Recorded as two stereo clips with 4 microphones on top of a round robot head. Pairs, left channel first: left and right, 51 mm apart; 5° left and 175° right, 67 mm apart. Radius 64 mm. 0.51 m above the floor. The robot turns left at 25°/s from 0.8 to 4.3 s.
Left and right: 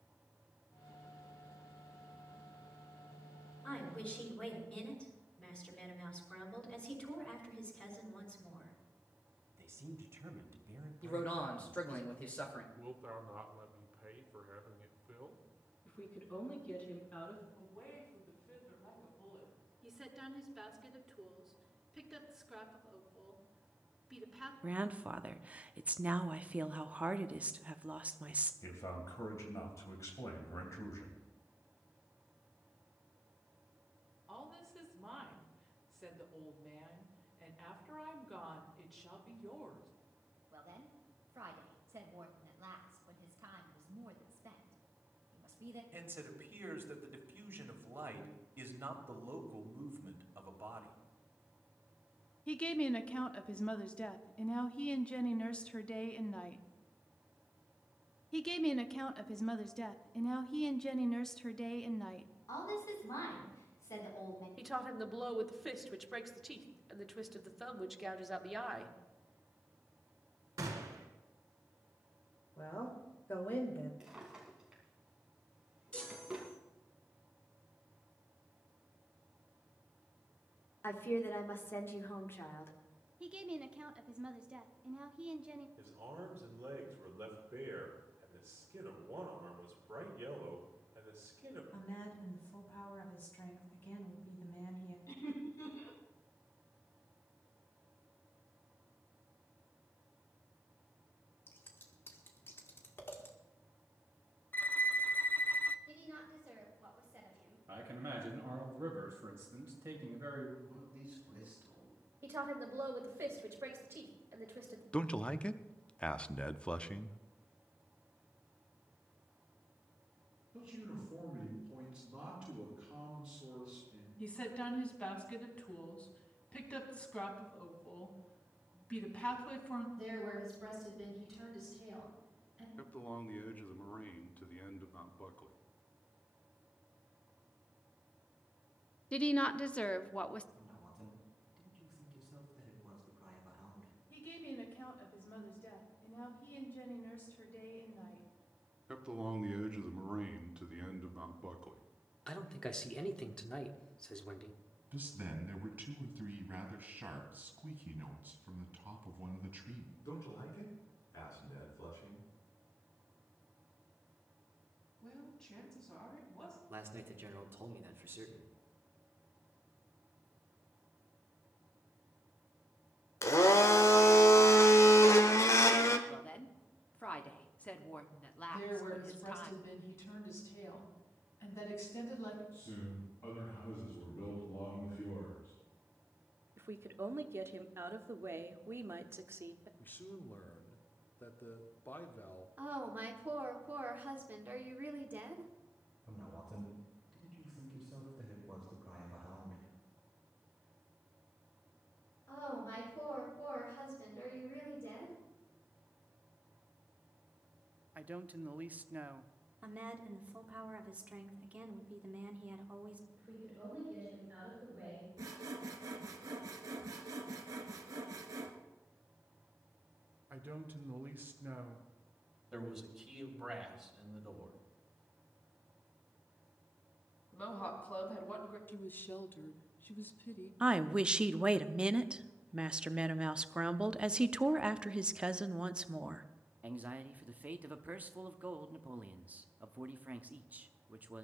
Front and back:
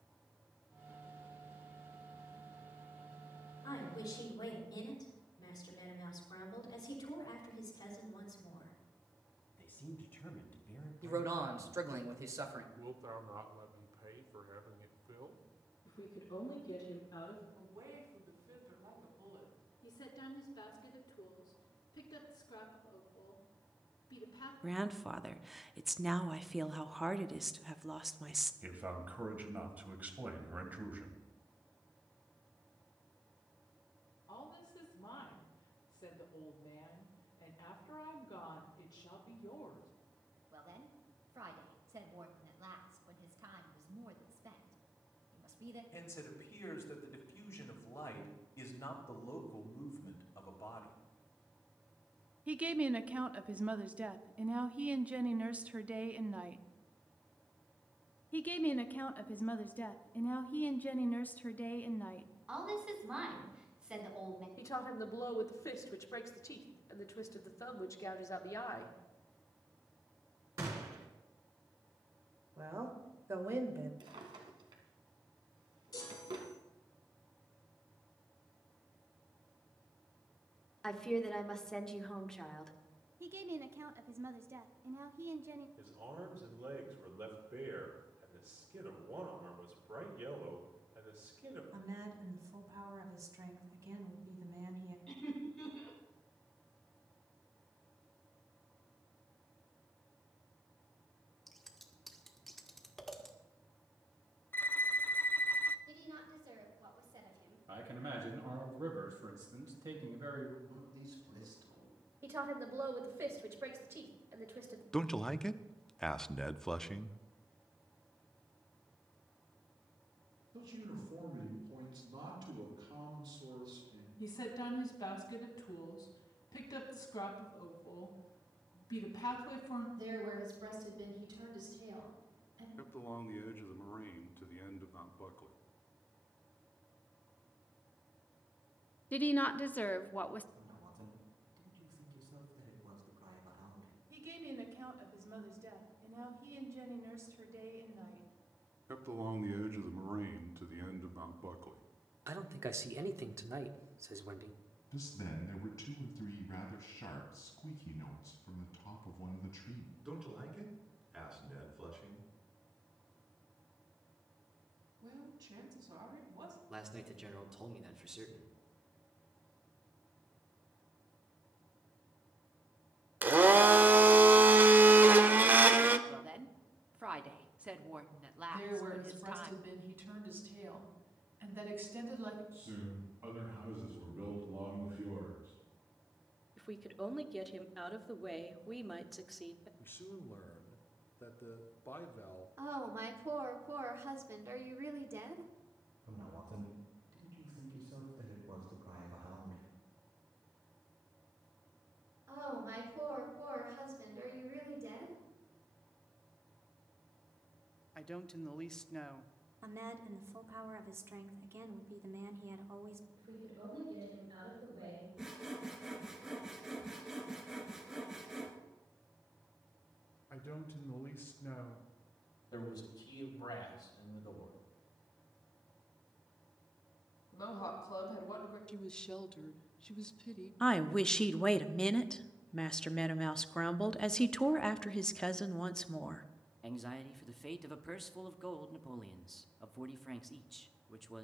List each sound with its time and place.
3.6 s a woman speaking: 35° left, 6 m; by 8.7 s 20° left, 6 m
9.5 s a woman speaking: 60° right, 2.5 m
11.0 s a man speaking: 150° left, 2 m
12.8 s a man speaking: 150° right, 1.5 m
15.8 s a woman speaking: 25° left, 4 m
17.6 s a woman speaking: 160° left, 6 m
19.8 s a woman speaking: straight ahead, 6 m
24.6 s a woman speaking: 90° right, 0.7 m
28.6 s a man speaking: 120° left, 2.5 m
34.3 s a woman speaking: straight ahead, 1.6 m
40.5 s a woman speaking: 130° right, 2.5 m
45.9 s a man speaking: 45° right, 2.5 m
52.5 s a woman speaking: 135° left, 0.8 m
58.3 s a woman speaking: 20° left, 0.8 m
62.5 s a woman speaking: 110° left, 5.5 m
64.6 s a woman speaking: 5° right, 1.8 m
70.6 s a gunshot: 120° right, 1.8 m
72.6 s a woman speaking: 140° left, 2.5 m
74.0 s a drawer: 170° right, 2 m
75.9 s a chime: 25° left, 5.5 m
80.8 s a woman speaking: 85° left, 1.8 m
83.2 s a woman speaking: 150° right, 0.9 m
85.8 s a man speaking: 135° right, 2.5 m
91.7 s a woman speaking: 150° left, 3 m
95.1 s laughter: 85° left, 8 m
101.5 s scissors: 90° left, 1.9 m
104.5 s a violin: 55° left, 0.7 m
105.9 s a woman speaking: 155° right, 3.5 m
107.7 s a man speaking: 140° right, 2.5 m
110.6 s a man speaking: 155° right, 7.5 m
112.2 s a woman speaking: 125° right, 2.5 m
114.9 s a man speaking: 75° left, 0.7 m
120.5 s a man speaking: 165° right, 6.5 m
124.2 s a woman speaking: 25° left, 3.5 m
130.0 s a woman speaking: 175° right, 9 m
132.8 s a man speaking: 45° left, 1.4 m
139.1 s a woman speaking: 45° left, 0.8 m
140.5 s a man speaking: 170° right, 4.5 m
144.1 s a woman speaking: 145° left, 3 m
148.9 s a man speaking: 155° right, 1.5 m
152.3 s a man speaking: 160° left, 1.2 m
154.9 s a man speaking: 40° right, 3 m
160.1 s a man speaking: 105° left, 6 m
165.0 s a woman speaking: 170° left, 4 m
166.7 s a man speaking: 95° right, 1.8 m
173.2 s a blender: 125° left, 0.9 m
176.1 s a woman speaking: 130° left, 1.2 m
178.5 s a woman speaking: 130° left, 4 m
182.5 s a man speaking: 135° left, 4 m
186.6 s a woman speaking: 85° right, 1.1 m
189.8 s a man speaking: 50° left, 1.2 m
192.6 s a woman speaking: 135° right, 1.5 m
196.0 s a man speaking: 175° right, 3 m
202.3 s a woman speaking: 140° left, 8 m
207.9 s a man speaking: 70° right, 0.7 m
209.6 s a woman speaking: 145° right, 1.3 m
213.2 s a woman speaking: 155° right, 7.5 m
215.2 s sawing: 95° right, 1.8 m
220.3 s a man speaking: 45° right, 1.3 m
222.5 s a man speaking: 10° right, 3.5 m
227.3 s a woman speaking: 30° left, 4 m
228.7 s a woman speaking: 75° left, 0.9 m
230.6 s a woman speaking: 55° right, 0.7 m
236.6 s a man speaking: 80° right, 0.8 m